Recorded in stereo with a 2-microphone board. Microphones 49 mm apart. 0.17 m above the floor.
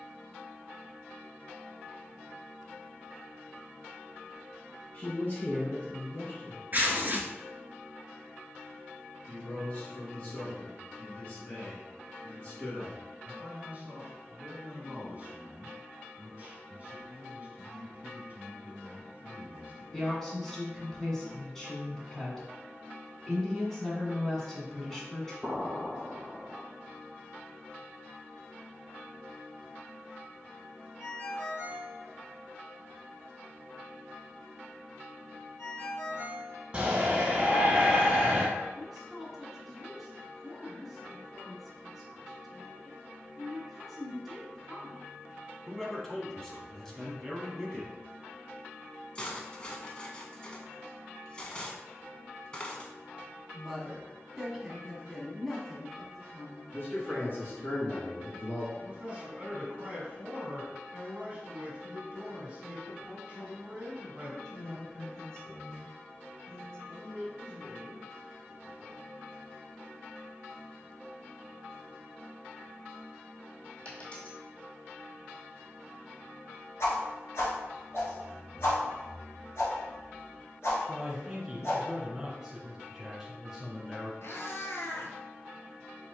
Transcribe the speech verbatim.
She was here with me yesterday. He rose from the sofa in dismay and stood up. I find myself very unwell this morning, which I suppose is to be attributed to the lack of food yesterday. The oxen stood complacently chewing the cud. Indians never molested British fur traders. Touches yours at the corner, said Florence Kipps vegetatively, and your cousin did cry. Whoever told you so has been very wicked. Mother, there can have been nothing of the kind. Mister Francis turned on her with a glow. The professor uttered a cry of horror and rushed away through the door to see if the poor children were injured. Turn on Perkins slowly. It's one baker's word. Why, thank you. I've heard enough, said Mister Jackson with some embarrassment.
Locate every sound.
4.9 s a man speaking: 35° left (ahead or behind), 1.2 m; by 6.6 s 40° left (ahead or behind), 1.5 m
6.7 s tearing paper: 40° right (ahead or behind), 0.6 m
9.3 s a man speaking: 35° left (ahead or behind), 1.7 m
13.2 s a man speaking: 35° right (ahead or behind), 1.2 m
19.9 s a woman speaking: 10° left (ahead or behind), 1.5 m
25.4 s an explosion: 10° right (ahead or behind), 0.7 m
31.0 s a ringtone: 50° left (ahead or behind), 1.6 m
36.7 s a shout: 25° right (ahead or behind), 1.1 m
38.8 s a woman speaking: centre (ahead or behind), 1.2 m
45.7 s a man speaking: 5° left (ahead or behind), 1.0 m
49.1 s cutlery clinking: 20° left (ahead or behind), 0.7 m
53.5 s a woman speaking: centre (ahead or behind), 1.0 m
56.7 s a man speaking: 45° left (ahead or behind), 1.9 m
58.8 s a man speaking: 25° right (ahead or behind), 1.6 m
64.5 s a woman speaking: 25° left (ahead or behind), 1.9 m
66.9 s a man speaking: 30° left (ahead or behind), 1.5 m
73.8 s a dropped coin: 30° left (ahead or behind), 1.4 m
76.8 s a whoosh: 60° left (ahead or behind), 1.5 m
80.9 s a man speaking: 10° right (ahead or behind), 1.7 m
84.2 s a cat meowing: 60° left (ahead or behind), 0.7 m